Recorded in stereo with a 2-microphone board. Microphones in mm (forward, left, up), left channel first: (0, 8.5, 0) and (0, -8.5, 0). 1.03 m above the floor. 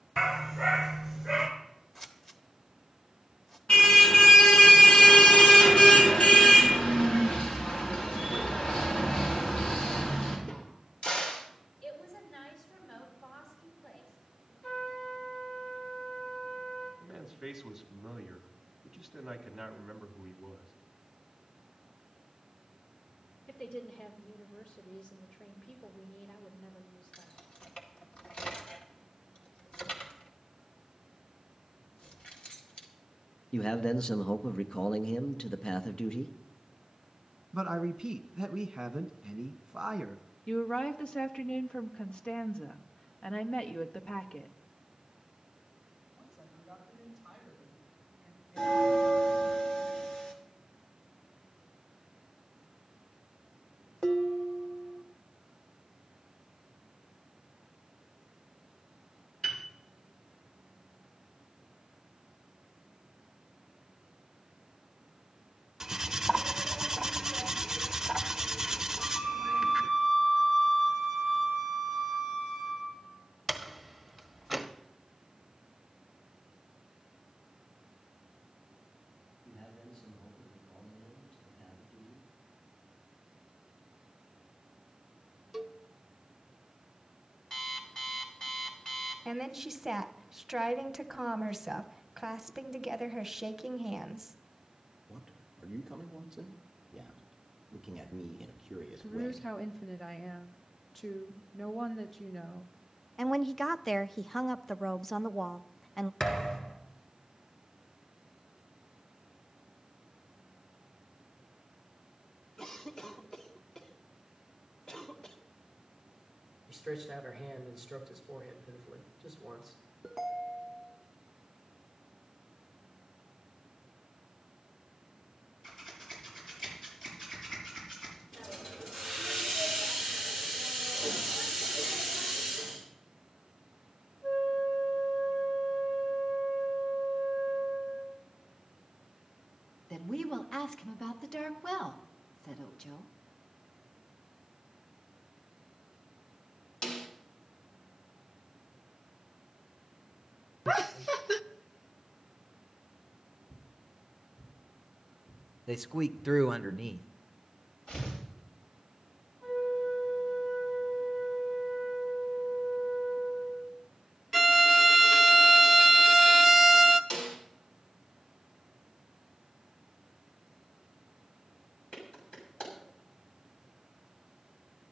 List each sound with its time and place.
0.2 s a dog barking: 5° left (ahead or behind), 2.5 m; by 1.5 s centre (ahead or behind), 4 m
1.9 s scissors: 15° left (ahead or behind), 1.3 m
3.7 s a car horn: 80° left, 6.5 m
10.5 s a crack: 75° left (ahead or behind), 1.8 m
11.8 s a woman speaking: 45° left (ahead or behind), 5.5 m
14.6 s a trumpet: 80° left, 8 m
17.0 s a man speaking: 20° right (ahead or behind), 2 m
23.5 s a woman speaking: 65° left (ahead or behind), 2.5 m
27.1 s keys jangling: 85° left, 2 m
33.5 s a man speaking: 45° left (ahead or behind), 0.8 m
37.5 s a man speaking: 40° right (ahead or behind), 1.2 m
40.5 s a woman speaking: 80° left, 1.0 m
46.1 s a woman speaking: 15° left (ahead or behind), 9 m
48.6 s a bell: 50° left (ahead or behind), 2.5 m
54.0 s dishes clattering: 50° left (ahead or behind), 1.0 m
59.4 s a piano: 30° left (ahead or behind), 3.5 m
65.8 s cutlery clinking: 25° right (ahead or behind), 1.0 m
69.0 s a flute: 25° left (ahead or behind), 8.5 m
73.5 s a door slam: 10° left (ahead or behind), 1.3 m
79.4 s a man speaking: 65° left (ahead or behind), 9 m
85.5 s a cowbell: centre (ahead or behind), 0.9 m
87.5 s an alarm clock: 40° left (ahead or behind), 3 m
89.2 s a woman speaking: 15° right (ahead or behind), 0.9 m
95.1 s a man speaking: 30° right (ahead or behind), 2.5 m
99.0 s a woman speaking: 10° left (ahead or behind), 0.6 m
103.2 s a woman speaking: 10° left (ahead or behind), 0.5 m
106.2 s a thud: 60° left (ahead or behind), 3 m
112.6 s a cough: 45° left (ahead or behind), 1.8 m
116.7 s a man speaking: 5° left (ahead or behind), 4 m
120.0 s a ringtone: 5° right (ahead or behind), 1.2 m
125.6 s scissors: 25° left (ahead or behind), 8 m
128.3 s a hiss: 20° left (ahead or behind), 10 m
134.2 s a flute: 15° left (ahead or behind), 9.5 m
139.9 s a woman speaking: 35° left (ahead or behind), 1.3 m
146.8 s a snare drum: 55° left (ahead or behind), 2.5 m
150.7 s laughter: centre (ahead or behind), 0.5 m
153.5 s footsteps: 65° left (ahead or behind), 6.5 m; by 156.3 s 45° left (ahead or behind), 5 m
155.7 s a man speaking: 15° right (ahead or behind), 0.6 m
157.9 s tearing paper: 80° left, 9 m
159.4 s a flute: 10° right (ahead or behind), 6.5 m
164.3 s a violin: centre (ahead or behind), 0.6 m
167.1 s a snare drum: 50° left (ahead or behind), 4.5 m
171.9 s a clap: 75° left (ahead or behind), 6 m